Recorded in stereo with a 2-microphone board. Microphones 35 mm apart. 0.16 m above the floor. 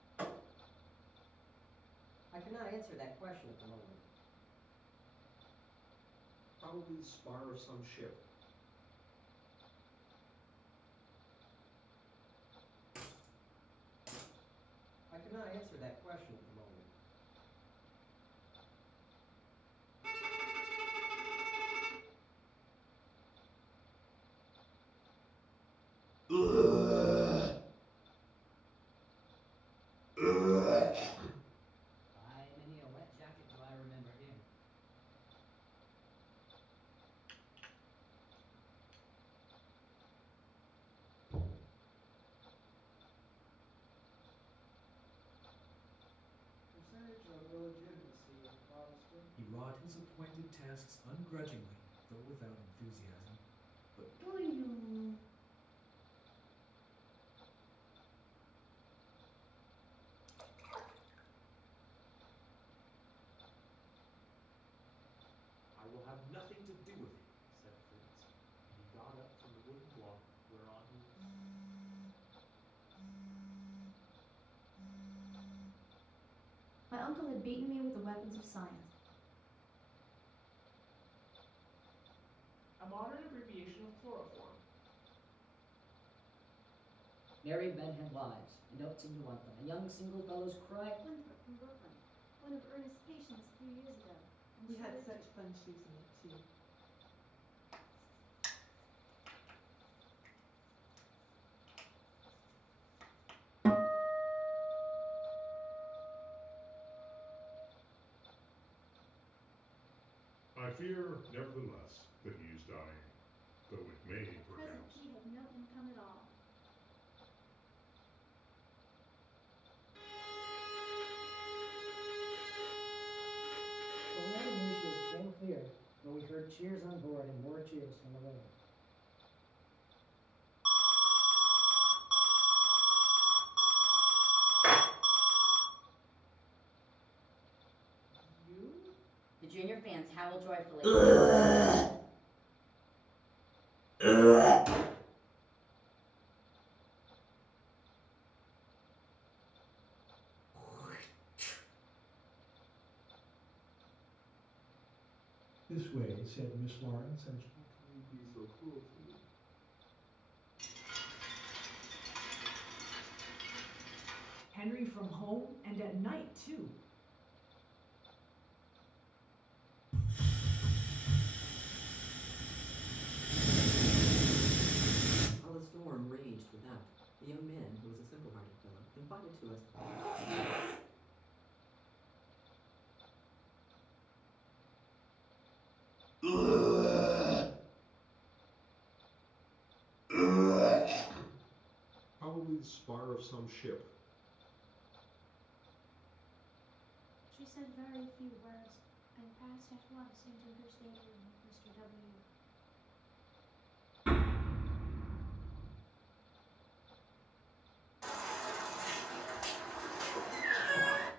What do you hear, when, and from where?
0.2 s a thud: 45° right (ahead or behind), 1.4 m
2.3 s a man speaking: 25° right (ahead or behind), 1.2 m
6.6 s a man speaking: 15° left (ahead or behind), 1.4 m
12.9 s a dropped coin: 15° right (ahead or behind), 1.2 m
15.1 s a man speaking: 15° right (ahead or behind), 1.6 m
20.0 s a violin: 20° right (ahead or behind), 0.7 m
26.3 s a scream: 20° right (ahead or behind), 1.2 m
32.1 s a man speaking: 20° right (ahead or behind), 1.5 m
37.3 s crushing: 40° right (ahead or behind), 0.8 m
41.3 s knocking: 15° left (ahead or behind), 0.7 m
46.7 s a man speaking: 40° right (ahead or behind), 2.0 m
49.4 s a man speaking: 15° right (ahead or behind), 1.1 m
54.2 s a child speaking: 70° right (ahead or behind), 2.0 m
60.3 s a splash: 5° left (ahead or behind), 0.5 m
65.8 s a man speaking: 5° left (ahead or behind), 1.9 m
71.2 s a phone buzzing: 35° left (ahead or behind), 1.3 m
76.9 s a woman speaking: 35° right (ahead or behind), 1.2 m
82.8 s a woman speaking: 20° right (ahead or behind), 1.6 m
87.4 s a man speaking: 45° right (ahead or behind), 1.5 m
91.0 s a woman speaking: 10° right (ahead or behind), 1.4 m
94.7 s a woman speaking: 20° right (ahead or behind), 1.5 m
97.7 s a crack: 15° right (ahead or behind), 1.6 m
103.7 s a guitar: 25° right (ahead or behind), 0.7 m
110.5 s a man speaking: 20° left (ahead or behind), 1.8 m
114.3 s a woman speaking: 10° left (ahead or behind), 2.0 m
120.0 s a violin: 10° left (ahead or behind), 0.6 m
124.1 s a man speaking: 40° right (ahead or behind), 1.6 m
130.7 s an alarm: 25° right (ahead or behind), 1.1 m
134.6 s a clap: 55° right (ahead or behind), 1.5 m
138.1 s a woman speaking: 35° right (ahead or behind), 1.7 m
139.4 s a woman speaking: 15° right (ahead or behind), 1.2 m
140.8 s a scream: 30° left (ahead or behind), 1.5 m
144.7 s a gunshot: 30° right (ahead or behind), 0.6 m
150.5 s throat clearing: 45° left (ahead or behind), 0.9 m
155.7 s a man speaking: 25° right (ahead or behind), 1.5 m
157.5 s a man speaking: 15° left (ahead or behind), 1.2 m
160.6 s a chime: 15° left (ahead or behind), 0.6 m
164.5 s a woman speaking: 25° right (ahead or behind), 1.1 m
169.9 s a hiss: 40° left (ahead or behind), 0.7 m
175.4 s a man speaking: 5° left (ahead or behind), 1.9 m
179.7 s a zipper: 35° right (ahead or behind), 0.5 m
186.2 s a scream: 5° left (ahead or behind), 1.7 m
192.2 s a man speaking: 15° left (ahead or behind), 1.0 m
197.3 s a woman speaking: 20° left (ahead or behind), 1.0 m
204.1 s an explosion: 35° right (ahead or behind), 1.9 m
208.0 s a baby crying: 10° left (ahead or behind), 2 m